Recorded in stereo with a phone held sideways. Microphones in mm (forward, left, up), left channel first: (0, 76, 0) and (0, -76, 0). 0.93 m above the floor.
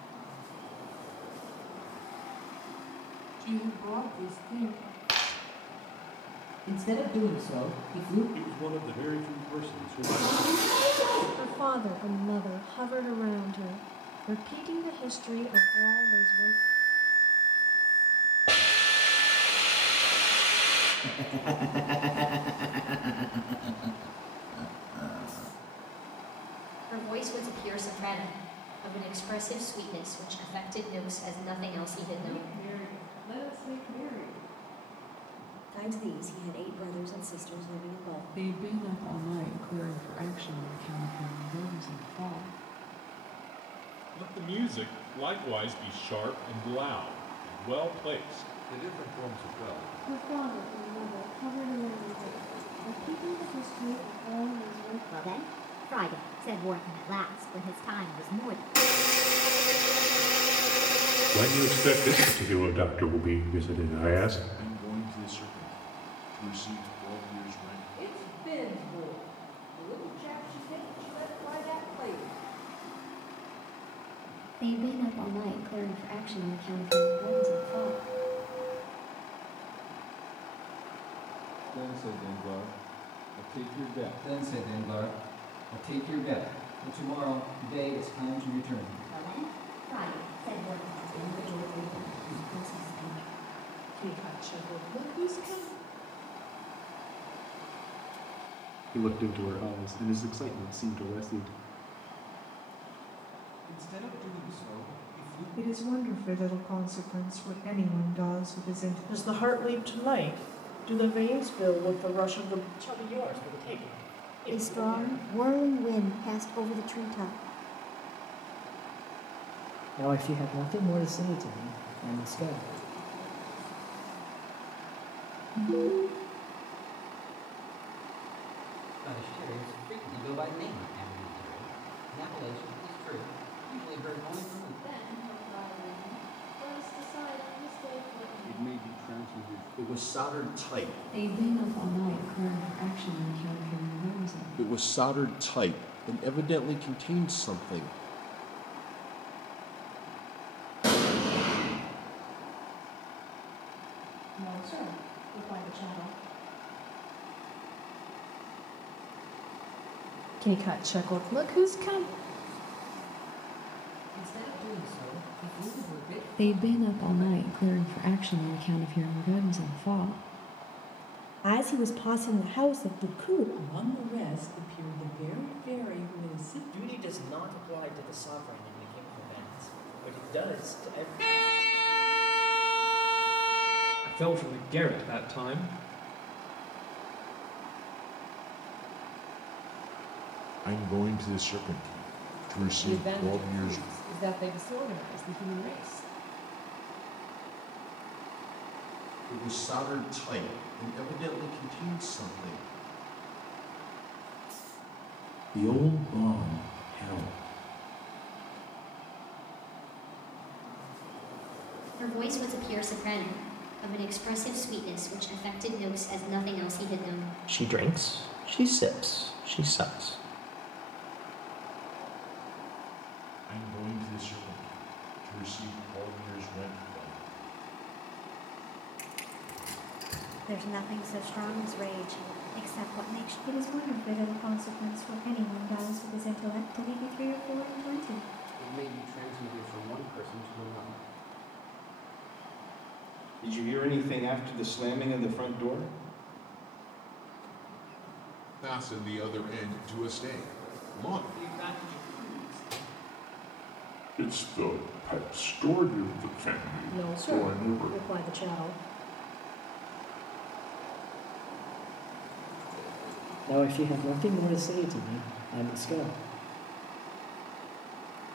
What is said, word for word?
You have brought this thing. Instead of doing so, he flew. He was one of the very few persons who... Her father and mother hovered around her, repeating the history of all those Her voice was a pure soprano, of an expressive sweetness which affected notes as nothing else he had known. Let us make merry. Besides these, he had eight brothers and sisters living in Baltimore. They had been up all night clearing for action on account of the rose in the fall. Let the music likewise be sharp and loud and well placed. The different forms of bell. Her father and mother covered around her, repeating the history of all his work. Well then, Friday, said Wharton at last, when his time was more than... When do you expect this particular doctor will be visited, I asked? I'm going to the Serpent to receive twelve years' rent. It's Ben's boy. The little chap she thinks she let fly that plate. They'd been up all night clearing for action on account of the winds and fall. Then said Danglars, I'll take your death. Then said Danglars, I'll take your death. And tomorrow, today, it's time to return. Well then, Friday, said Wharton. He looked into her eyes, and his excitement seemed arrested. Instead of doing so, he flew. It is wonderfully little consequence what anyone does with his intellect. Does the heart leap to life? Do the veins fill with the rush of the... Shall be yours for the taking. A strong, whirling wind passed over the treetop. Now, if you have nothing more to say to me, I must go. Scottish terriers frequently go by name after the terrier. The appellation is true, usually heard only from the... Then, let us decide this day for it may be transmitted. It was soldered tight. They'd been up all night clearing for action on account of the rose. It was soldered tight and evidently contained something. No, sir, replied the chattel. K-Cut chuckled. Look who's come. Instead of doing so, he flew into a bit. They'd been up all night clearing for action on account of hearing rodents in the fall. As he was passing the house of Ducoud, among the rest appeared the very fairy who had said duty does not apply to the sovereign in the King of Bans, but it does to every... I fell from the garret that time. I'm going to the Serpent to receive twelve years. Is that they disorganized the human race. It was soldered tight and evidently contained something. The old bomb held. Her voice was a pure soprano, of an expressive sweetness which affected notes as nothing else he had known. She drinks, she sips, she sucks. I'm going to the Serpent to receive twelve years' rent from. There's nothing so strong as rage, except what makes it is wonderfully little consequence what anyone does with his intellect till he be three or four and twenty. It may be transmitted from one person to another. Did you hear anything after the slamming of the front door? Fasten the other end to a stake. Come on. It's the pet story of the family. No, sir, replied the chattel. Now, if you have nothing more to say to me, I must go.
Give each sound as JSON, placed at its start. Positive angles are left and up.
{"t": 3.4, "sound": "a woman speaking", "side_deg": 75, "distance_m": 2.5}
{"t": 5.1, "sound": "a dropped coin", "side_deg": -45, "distance_m": 1.2}
{"t": 6.7, "sound": "a man speaking", "side_deg": 75, "distance_m": 5.0}
{"t": 8.3, "sound": "a man speaking", "side_deg": 55, "distance_m": 1.6}
{"t": 10.0, "sound": "a zipper", "side_deg": 50, "distance_m": 4.0}
{"t": 11.4, "sound": "a woman speaking", "side_deg": -30, "distance_m": 0.7}
{"t": 15.5, "sound": "a flute", "side_deg": 20, "distance_m": 0.8}
{"t": 18.5, "sound": "a hiss", "side_deg": 50, "distance_m": 2.5}
{"t": 21.0, "sound": "laughter", "side_deg": 15, "distance_m": 1.7}
{"t": 26.9, "sound": "a woman speaking", "side_deg": 30, "distance_m": 3.5}
{"t": 32.2, "sound": "a woman speaking", "side_deg": 20, "distance_m": 6.0}
{"t": 35.7, "sound": "a woman speaking", "side_deg": 70, "distance_m": 2.5}
{"t": 38.4, "sound": "a woman speaking", "side_deg": -10, "distance_m": 1.3}
{"t": 44.1, "sound": "a man speaking", "side_deg": -45, "distance_m": 1.4}
{"t": 48.7, "sound": "a man speaking", "side_deg": 15, "distance_m": 3.0}
{"t": 50.1, "sound": "a woman speaking", "side_deg": -45, "distance_m": 2.0}
{"t": 55.1, "sound": "a woman speaking", "side_deg": -15, "distance_m": 0.6}
{"t": 58.8, "sound": "a buzzer", "side_deg": 65, "distance_m": 1.3}
{"t": 61.3, "sound": "a man speaking", "side_deg": 0, "distance_m": 1.6}
{"t": 64.6, "sound": "a man speaking", "side_deg": 35, "distance_m": 1.0}
{"t": 68.0, "sound": "a woman speaking", "side_deg": 25, "distance_m": 3.0}
{"t": 74.6, "sound": "a woman speaking", "side_deg": 15, "distance_m": 1.9}
{"t": 76.9, "sound": "a chime", "side_deg": -20, "distance_m": 0.6}
{"t": 81.7, "sound": "a man speaking", "side_deg": 25, "distance_m": 1.1}
{"t": 84.2, "sound": "a man speaking", "side_deg": -20, "distance_m": 4.0}
{"t": 89.1, "sound": "a woman speaking", "side_deg": -15, "distance_m": 5.5}
{"t": 91.1, "sound": "a woman speaking", "side_deg": 5, "distance_m": 4.5}
{"t": 94.0, "sound": "a woman speaking", "side_deg": 70, "distance_m": 3.5}
{"t": 98.9, "sound": "a man speaking", "side_deg": 10, "distance_m": 1.5}
{"t": 103.7, "sound": "a man speaking", "side_deg": 45, "distance_m": 6.0}
{"t": 105.6, "sound": "a woman speaking", "side_deg": 10, "distance_m": 1.5}
{"t": 109.1, "sound": "a woman speaking", "side_deg": 45, "distance_m": 1.3}
{"t": 112.8, "sound": "a woman speaking", "side_deg": 35, "distance_m": 3.0}
{"t": 114.5, "sound": "a woman speaking", "side_deg": 20, "distance_m": 0.6}
{"t": 120.0, "sound": "a man speaking", "side_deg": 25, "distance_m": 1.1}
{"t": 125.5, "sound": "an alarm", "side_deg": -15, "distance_m": 0.7}
{"t": 129.0, "sound": "a man speaking", "side_deg": -10, "distance_m": 3.5}
{"t": 134.8, "sound": "a woman speaking", "side_deg": 25, "distance_m": 4.0}
{"t": 138.4, "sound": "a man speaking", "side_deg": -10, "distance_m": 0.9}
{"t": 139.8, "sound": "a man speaking", "side_deg": -10, "distance_m": 2.5}
{"t": 141.1, "sound": "a woman speaking", "side_deg": 5, "distance_m": 6.0}
{"t": 144.6, "sound": "a man speaking", "side_deg": 40, "distance_m": 0.5}
{"t": 150.8, "sound": "an explosion", "side_deg": 30, "distance_m": 2.0}
{"t": 154.4, "sound": "a woman speaking", "side_deg": 5, "distance_m": 6.5}
{"t": 160.4, "sound": "a woman speaking", "side_deg": -25, "distance_m": 0.6}
{"t": 164.1, "sound": "a man speaking", "side_deg": -25, "distance_m": 3.5}
{"t": 166.4, "sound": "a woman speaking", "side_deg": 55, "distance_m": 0.5}
{"t": 171.4, "sound": "a woman speaking", "side_deg": 45, "distance_m": 0.7}
{"t": 173.6, "sound": "a woman speaking", "side_deg": 60, "distance_m": 2.0}
{"t": 176.7, "sound": "a man speaking", "side_deg": 55, "distance_m": 2.0}
{"t": 181.2, "sound": "a violin", "side_deg": 60, "distance_m": 4.0}
{"t": 184.0, "sound": "a man speaking", "side_deg": 20, "distance_m": 1.1}
{"t": 190.7, "sound": "a man speaking", "side_deg": -25, "distance_m": 0.6}
{"t": 192.8, "sound": "a woman speaking", "side_deg": -45, "distance_m": 0.9}
{"t": 199.3, "sound": "a man speaking", "side_deg": 0, "distance_m": 4.5}
{"t": 205.5, "sound": "a man speaking", "side_deg": 55, "distance_m": 1.2}
{"t": 212.0, "sound": "a woman speaking", "side_deg": 70, "distance_m": 3.0}
{"t": 217.5, "sound": "a man speaking", "side_deg": -40, "distance_m": 0.8}
{"t": 223.5, "sound": "a man speaking", "side_deg": 5, "distance_m": 6.0}
{"t": 229.0, "sound": "crushing", "side_deg": 60, "distance_m": 1.6}
{"t": 230.5, "sound": "a woman speaking", "side_deg": 15, "distance_m": 1.0}
{"t": 233.5, "sound": "a woman speaking", "side_deg": 55, "distance_m": 1.1}
{"t": 238.6, "sound": "a man speaking", "side_deg": 20, "distance_m": 4.0}
{"t": 243.4, "sound": "a man speaking", "side_deg": 70, "distance_m": 2.5}
{"t": 248.6, "sound": "a man speaking", "side_deg": 0, "distance_m": 2.5}
{"t": 251.3, "sound": "a woman speaking", "side_deg": 15, "distance_m": 3.5}
{"t": 252.7, "sound": "a microwave", "side_deg": 0, "distance_m": 3.0}
{"t": 254.2, "sound": "a man speaking", "side_deg": 70, "distance_m": 2.0}
{"t": 256.9, "sound": "a woman speaking", "side_deg": 65, "distance_m": 1.8}
{"t": 263.5, "sound": "a man speaking", "side_deg": 55, "distance_m": 1.4}